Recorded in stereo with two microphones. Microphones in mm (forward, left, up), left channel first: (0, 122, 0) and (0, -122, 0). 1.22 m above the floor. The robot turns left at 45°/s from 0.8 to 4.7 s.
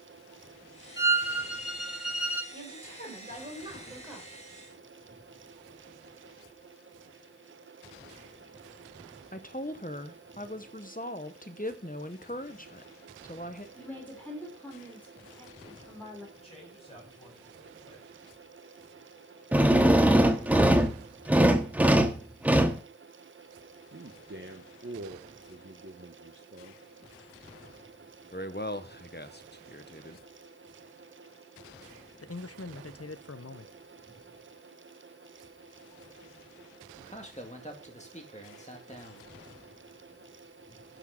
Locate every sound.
1.0 s a violin: 130° left, 1.5 m; by 2.4 s 65° left, 1.5 m
2.5 s a woman speaking: 110° right, 4.5 m; by 4.3 s 170° left, 4.5 m
9.3 s a woman speaking: 35° left (ahead or behind), 0.8 m
13.8 s a woman speaking: 5° left (ahead or behind), 3 m
16.4 s a man speaking: 25° left (ahead or behind), 6 m
19.5 s a drill: 5° right (ahead or behind), 1.0 m
23.9 s a man speaking: 50° right (ahead or behind), 1.0 m
28.3 s a man speaking: 45° left (ahead or behind), 0.9 m
32.2 s a man speaking: 70° left (ahead or behind), 0.5 m
37.0 s a man speaking: 30° left (ahead or behind), 2 m